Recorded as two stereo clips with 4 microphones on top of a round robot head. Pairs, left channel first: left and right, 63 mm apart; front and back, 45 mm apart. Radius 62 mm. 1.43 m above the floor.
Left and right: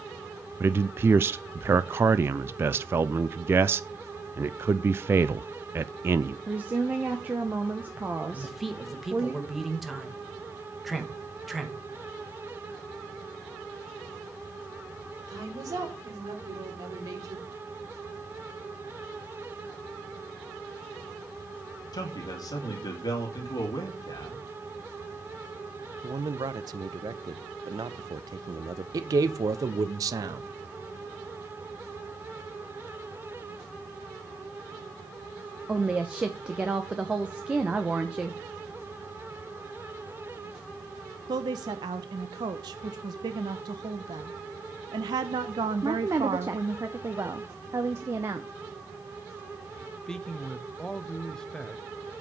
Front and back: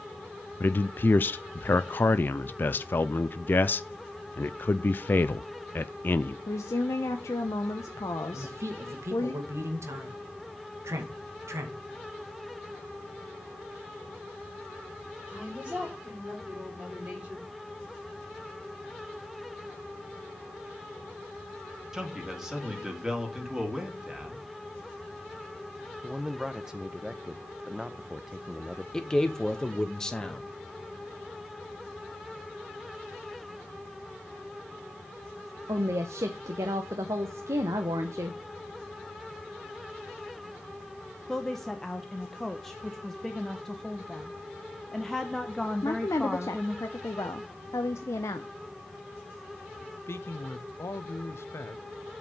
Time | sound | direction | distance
0.6 | a man speaking | 40° right | 0.6 m
6.5 | a woman speaking | 25° right | 0.8 m
8.3 | a man speaking | 175° right | 2.0 m
15.3 | a woman speaking | 110° right | 4.5 m
21.9 | a man speaking | 100° left | 3 m
26.0 | a man speaking | 100° right | 0.7 m
28.9 | a man speaking | 75° right | 1.0 m
35.7 | a woman speaking | 160° right | 1.0 m
41.3 | a woman speaking | 85° right | 0.8 m
45.8 | a woman speaking | 35° right | 0.6 m
50.1 | a man speaking | 10° left | 1.0 m